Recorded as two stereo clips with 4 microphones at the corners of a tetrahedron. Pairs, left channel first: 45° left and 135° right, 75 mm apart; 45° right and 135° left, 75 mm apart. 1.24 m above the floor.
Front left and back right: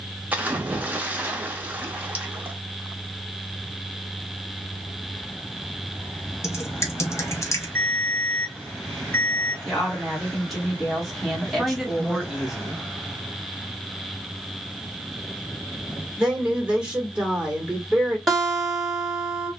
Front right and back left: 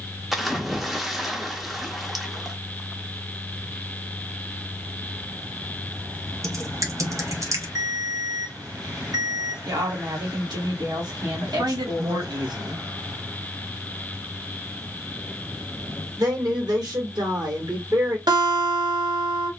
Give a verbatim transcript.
The automatic and Jimmy Dale's can of edge forward. More easy. They knew they should die and be buried.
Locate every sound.
0.3 s a splash: 145° right, 0.6 m
6.4 s typing on a keyboard: 95° left, 0.7 m
7.8 s a ringtone: 110° left, 1.5 m
9.7 s a woman speaking: 135° left, 1.5 m
11.4 s a man speaking: 140° left, 0.8 m
16.2 s a woman speaking: 150° left, 1.2 m
18.3 s a guitar: 135° left, 1.4 m